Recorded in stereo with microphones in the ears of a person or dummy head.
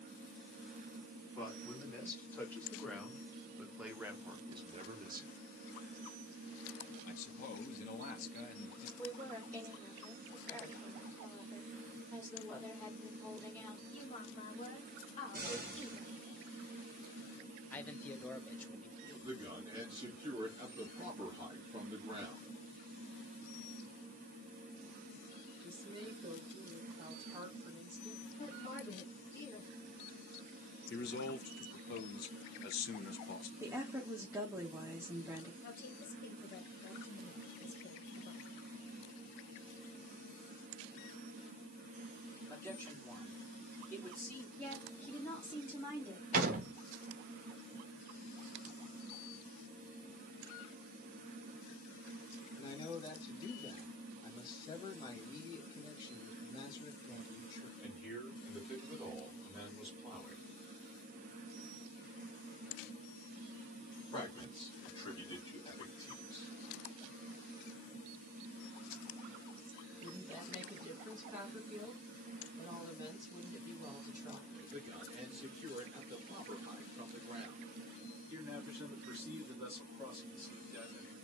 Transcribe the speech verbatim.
But when the nest touches the ground, the clay rampart is never missing. I suppose in Alaska and... We were in Winter, prepared for that holiday. As the weather had been holding out, you mark my word, I would even. Ivan Theodorovich will be killed. The gun and secure it at the proper height from the ground. Dismay filled Julian Cloud's heart for an instant. What might it give? He resolved to propose as soon as possible. The effort was doubly wise in Brandy. I'll take this paper that right to me. This paper. Objection one. It would seem... Yet, he did not seem to mind it. And I know that to do that, I must sever my immediate connection with Nazareth Brandy Church. And here, in the thick of it all, a man was plowing. Fragments attributed to Epictetus. Wouldn't that make a difference, Copperfield? At all events, wouldn't it be well to try? The gun and secure it at the proper height from the ground. Dear Navigation, perceive the vessel crossing the sea dead.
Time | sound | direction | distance
1.4 | a man speaking | 10° left (ahead or behind) | 2 m
7.0 | a man speaking | 55° left (ahead or behind) | 0.8 m
9.0 | a woman speaking | 5° left (ahead or behind) | 2.5 m
13.9 | a woman speaking | 30° left (ahead or behind) | 1.3 m
15.3 | an explosion | 45° right (ahead or behind) | 1.1 m
17.7 | a man speaking | 15° left (ahead or behind) | 0.5 m
19.0 | a man speaking | 25° right (ahead or behind) | 2 m
25.6 | a woman speaking | 35° right (ahead or behind) | 0.9 m
28.4 | a woman speaking | 30° left (ahead or behind) | 1.9 m
30.9 | a man speaking | 55° left (ahead or behind) | 0.6 m
33.6 | a woman speaking | 20° right (ahead or behind) | 0.7 m
35.6 | a woman speaking | 50° left (ahead or behind) | 1.2 m
42.5 | a man speaking | 10° left (ahead or behind) | 2.5 m
44.6 | a woman speaking | 10° left (ahead or behind) | 1.8 m
46.3 | a door slam | 50° right (ahead or behind) | 0.6 m
52.6 | a man speaking | 25° left (ahead or behind) | 1.1 m
57.8 | a man speaking | 10° right (ahead or behind) | 2.5 m
64.1 | a man speaking | 20° left (ahead or behind) | 1.7 m
70.0 | a woman speaking | 25° right (ahead or behind) | 2 m
74.5 | a man speaking | 35° right (ahead or behind) | 1.0 m
78.3 | a man speaking | 20° right (ahead or behind) | 2 m